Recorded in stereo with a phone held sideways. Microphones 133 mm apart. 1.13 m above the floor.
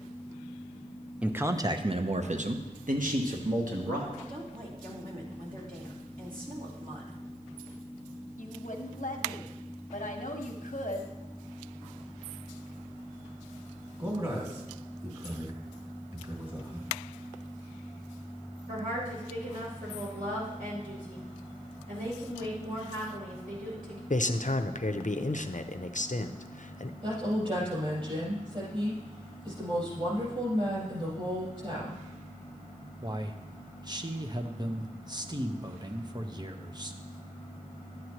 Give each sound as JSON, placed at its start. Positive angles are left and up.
{"t": 1.2, "sound": "a man speaking", "side_deg": -10, "distance_m": 0.7}
{"t": 4.2, "sound": "a woman speaking", "side_deg": -75, "distance_m": 2.5}
{"t": 8.4, "sound": "a woman speaking", "side_deg": 65, "distance_m": 1.2}
{"t": 14.0, "sound": "a man speaking", "side_deg": -40, "distance_m": 2.0}
{"t": 18.7, "sound": "a woman speaking", "side_deg": -90, "distance_m": 4.0}
{"t": 24.1, "sound": "a man speaking", "side_deg": 65, "distance_m": 0.5}
{"t": 27.0, "sound": "a woman speaking", "side_deg": -40, "distance_m": 5.0}
{"t": 33.0, "sound": "a man speaking", "side_deg": -30, "distance_m": 0.7}